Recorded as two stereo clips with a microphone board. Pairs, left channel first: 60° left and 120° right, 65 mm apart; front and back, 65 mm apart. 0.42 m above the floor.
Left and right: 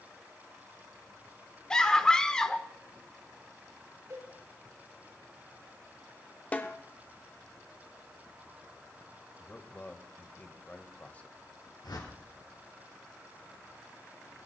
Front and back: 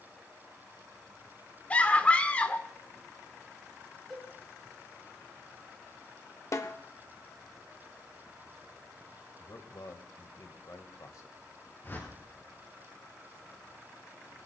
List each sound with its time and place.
1.7 s a scream: 5° left, 1.0 m
4.1 s a cowbell: 90° right, 5.5 m
6.5 s a snare drum: straight ahead, 1.1 m
9.4 s a man speaking: straight ahead, 1.8 m
11.8 s a whoosh: 55° left, 2.5 m